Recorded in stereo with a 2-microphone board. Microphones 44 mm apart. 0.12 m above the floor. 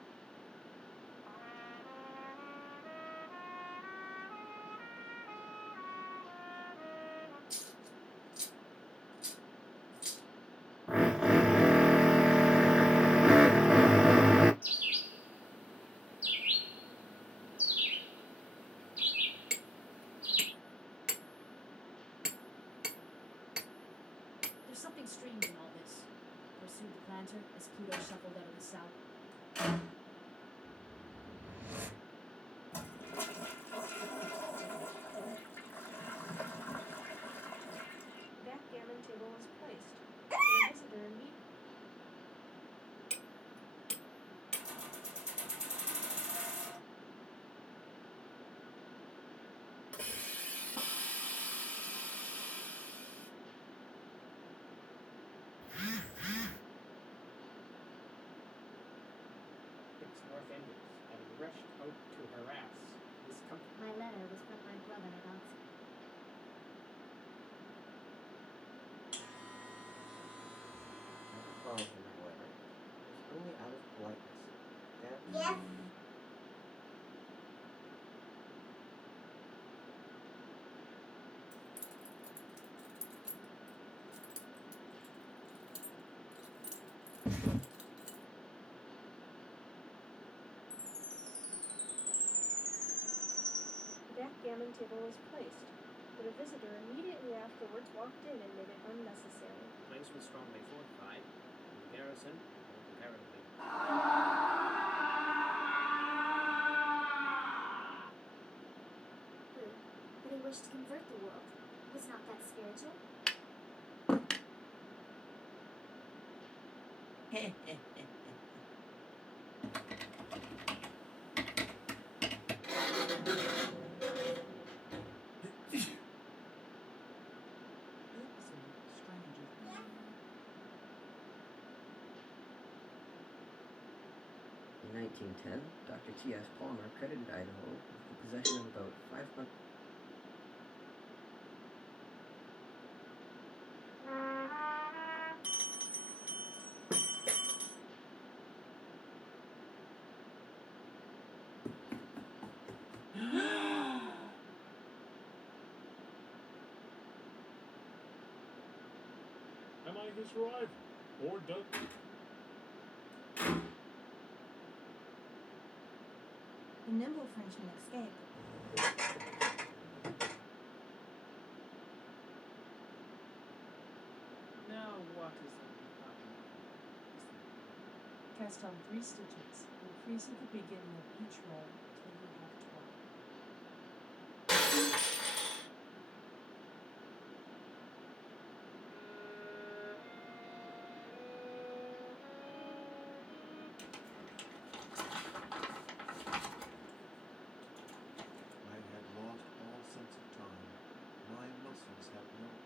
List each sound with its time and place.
1.2 s a trumpet: centre (ahead or behind), 2.5 m
7.5 s a dropped coin: 15° right (ahead or behind), 1.1 m
10.9 s a drill: 20° right (ahead or behind), 0.5 m
14.6 s a bird: 40° right (ahead or behind), 0.9 m
19.5 s hammering: 15° right (ahead or behind), 1.6 m
24.7 s a woman speaking: 5° right (ahead or behind), 2 m
27.9 s a door slam: 10° left (ahead or behind), 1.0 m
30.6 s a whoosh: 50° right (ahead or behind), 0.7 m
32.7 s a toilet flushing: 75° left (ahead or behind), 1.1 m
38.4 s a woman speaking: 10° right (ahead or behind), 2.5 m
40.3 s a baby crying: 40° right (ahead or behind), 1.2 m
43.1 s hammering: 10° left (ahead or behind), 1.9 m
44.5 s keys jangling: 20° right (ahead or behind), 1.9 m
49.9 s a hiss: 30° left (ahead or behind), 1.4 m
55.6 s a phone buzzing: 25° right (ahead or behind), 2 m
60.0 s a man speaking: centre (ahead or behind), 2 m
63.8 s a woman speaking: 25° left (ahead or behind), 1.1 m
69.1 s a buzzer: 30° right (ahead or behind), 2 m
71.3 s a man speaking: 15° right (ahead or behind), 2 m
75.3 s a child speaking: 15° right (ahead or behind), 0.7 m
81.5 s keys jangling: 20° right (ahead or behind), 1.1 m
87.2 s a thud: 35° right (ahead or behind), 1.8 m
90.7 s a chime: 20° left (ahead or behind), 0.6 m
94.1 s a woman speaking: centre (ahead or behind), 2.5 m
99.8 s a man speaking: 15° right (ahead or behind), 1.1 m
103.6 s a scream: 5° left (ahead or behind), 1.3 m
109.5 s a woman speaking: 20° right (ahead or behind), 1.1 m
113.3 s tapping: 15° left (ahead or behind), 0.5 m
117.3 s laughter: 30° left (ahead or behind), 1.2 m
119.6 s typing on a keyboard: 10° left (ahead or behind), 1.1 m
122.6 s a sliding door: 10° left (ahead or behind), 1.9 m
125.4 s a sneeze: 35° left (ahead or behind), 1.7 m
128.1 s a woman speaking: 25° right (ahead or behind), 1.1 m
129.6 s a child speaking: 30° right (ahead or behind), 1.7 m
134.8 s a man speaking: 35° left (ahead or behind), 1.2 m
138.4 s a cowbell: 10° left (ahead or behind), 0.5 m
144.0 s a trumpet: 25° left (ahead or behind), 1.0 m
145.4 s a bell: 35° right (ahead or behind), 0.7 m
151.7 s running footsteps: 70° left (ahead or behind), 0.8 m; by 153.0 s 5° right (ahead or behind), 1.4 m
153.1 s a gasp: 5° left (ahead or behind), 1.8 m
159.8 s a man speaking: 10° left (ahead or behind), 2.5 m
161.7 s a door slam: 40° left (ahead or behind), 1.0 m
166.9 s a woman speaking: 5° right (ahead or behind), 1.6 m
168.3 s dishes clattering: 15° left (ahead or behind), 1.6 m
174.6 s a woman speaking: centre (ahead or behind), 1.6 m
178.3 s a woman speaking: 10° left (ahead or behind), 2.5 m
184.5 s breaking glass: centre (ahead or behind), 2 m
188.9 s a violin: 20° right (ahead or behind), 2.0 m
193.8 s crumpling: 10° right (ahead or behind), 1.8 m
198.6 s a man speaking: 15° right (ahead or behind), 1.3 m